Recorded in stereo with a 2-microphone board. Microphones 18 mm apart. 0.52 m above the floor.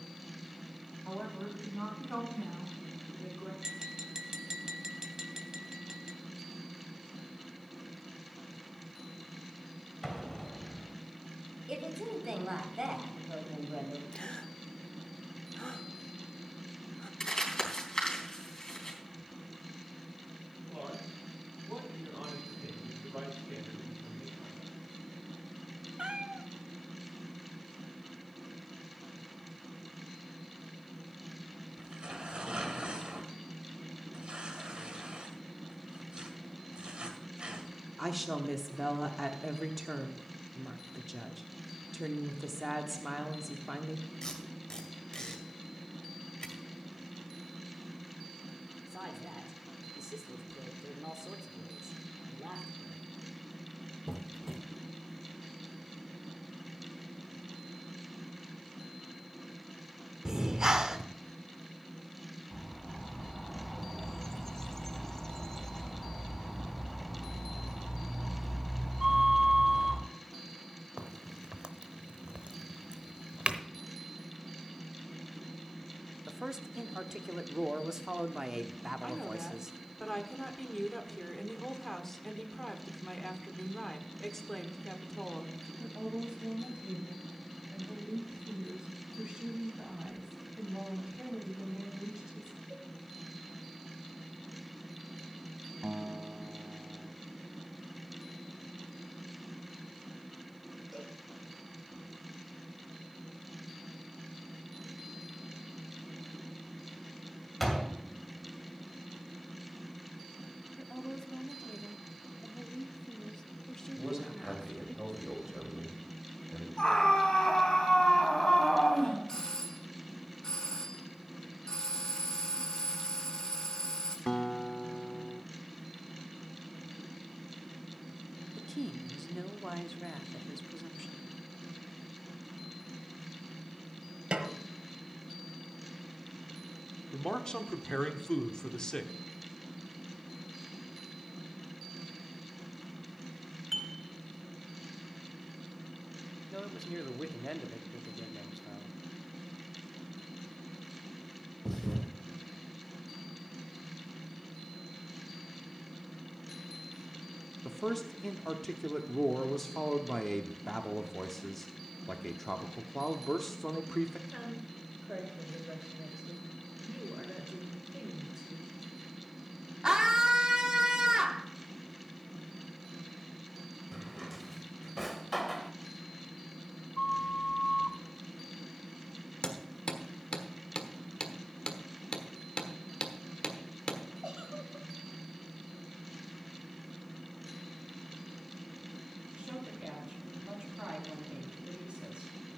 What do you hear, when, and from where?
1.1 s a woman speaking: 5° left (ahead or behind), 2.5 m; by 3.5 s 15° left (ahead or behind), 5.5 m
3.6 s tapping: 35° right (ahead or behind), 1.3 m
10.0 s an explosion: 5° left (ahead or behind), 2 m
11.7 s a woman speaking: 35° right (ahead or behind), 3 m
14.1 s a gasp: 55° left (ahead or behind), 0.6 m
17.2 s crumpling: 30° left (ahead or behind), 3 m
20.7 s a man speaking: 55° right (ahead or behind), 4 m
26.0 s a cat meowing: 60° right (ahead or behind), 0.7 m
31.8 s tearing paper: 65° right (ahead or behind), 2 m
38.0 s a woman speaking: 5° right (ahead or behind), 0.9 m
44.2 s tape being pulled: 35° left (ahead or behind), 2.5 m
48.9 s a man speaking: 25° right (ahead or behind), 1.3 m
54.1 s a squeak: 10° right (ahead or behind), 2 m
60.2 s breathing: 35° right (ahead or behind), 0.8 m
62.5 s a bird: 25° left (ahead or behind), 5 m
69.0 s a flute: 20° right (ahead or behind), 1.2 m
71.0 s a crack: 75° right (ahead or behind), 0.8 m
76.3 s a man speaking: 30° right (ahead or behind), 0.7 m
79.0 s a woman speaking: 15° left (ahead or behind), 1.4 m
85.8 s a woman speaking: 40° right (ahead or behind), 3.5 m
92.7 s a cowbell: 85° right, 2.5 m
95.8 s a guitar: 55° right (ahead or behind), 1.2 m
100.9 s a cowbell: centre (ahead or behind), 6.5 m
107.6 s a door slam: 5° left (ahead or behind), 2.5 m
110.8 s a woman speaking: 35° left (ahead or behind), 0.9 m
114.0 s a man speaking: 25° right (ahead or behind), 3 m
116.8 s a scream: 50° left (ahead or behind), 4 m
119.3 s a doorbell: 35° left (ahead or behind), 2.0 m
124.3 s a guitar: 45° left (ahead or behind), 0.5 m
128.6 s a woman speaking: 5° left (ahead or behind), 0.7 m
134.3 s a snare drum: 75° right (ahead or behind), 1.1 m
137.1 s a man speaking: 40° left (ahead or behind), 1.0 m
143.7 s dishes clattering: centre (ahead or behind), 4 m
146.5 s a man speaking: 15° left (ahead or behind), 0.7 m
151.7 s a thud: 10° left (ahead or behind), 3 m
157.7 s a man speaking: 10° left (ahead or behind), 0.7 m
164.3 s a woman speaking: 25° right (ahead or behind), 2 m
169.8 s a scream: 35° right (ahead or behind), 0.8 m
173.9 s a drawer: centre (ahead or behind), 0.8 m
177.0 s a flute: 40° left (ahead or behind), 1.4 m
179.4 s hammering: 55° left (ahead or behind), 1.3 m
184.2 s a giggle: 45° right (ahead or behind), 2.0 m
189.3 s a woman speaking: 65° right (ahead or behind), 5.5 m